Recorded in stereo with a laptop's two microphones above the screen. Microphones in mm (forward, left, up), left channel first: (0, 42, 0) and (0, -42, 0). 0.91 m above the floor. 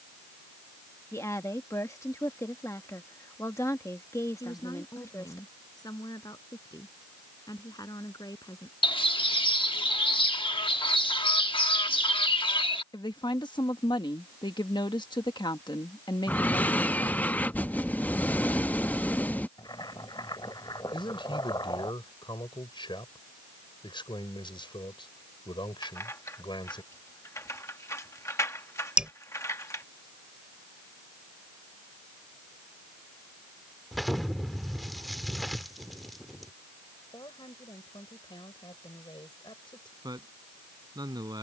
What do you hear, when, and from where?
1.1 s a woman speaking: 35° left (ahead or behind)
4.4 s a woman speaking: 50° left (ahead or behind)
8.8 s a bird: 90° left
12.9 s a woman speaking: 65° left (ahead or behind)
16.3 s breathing: 20° left (ahead or behind)
19.6 s boiling: 60° left (ahead or behind)
20.9 s a man speaking: 75° left (ahead or behind)
25.8 s keys jangling: 35° left (ahead or behind)
29.0 s dripping: 10° right (ahead or behind)
33.9 s an explosion: centre (ahead or behind)
37.1 s a woman speaking: 70° left (ahead or behind)
40.0 s a man speaking: 55° right (ahead or behind)